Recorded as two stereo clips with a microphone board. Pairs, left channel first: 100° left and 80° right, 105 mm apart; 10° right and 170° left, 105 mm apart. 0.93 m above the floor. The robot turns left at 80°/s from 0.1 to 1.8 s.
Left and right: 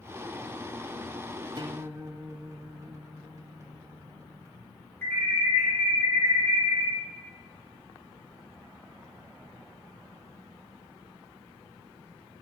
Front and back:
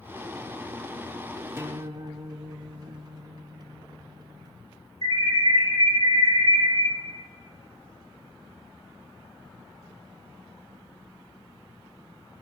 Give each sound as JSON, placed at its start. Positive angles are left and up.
{"t": 1.6, "sound": "a guitar", "azimuth_deg": -120, "distance_m": 0.7}
{"t": 5.0, "sound": "an alarm", "azimuth_deg": 170, "distance_m": 4.5}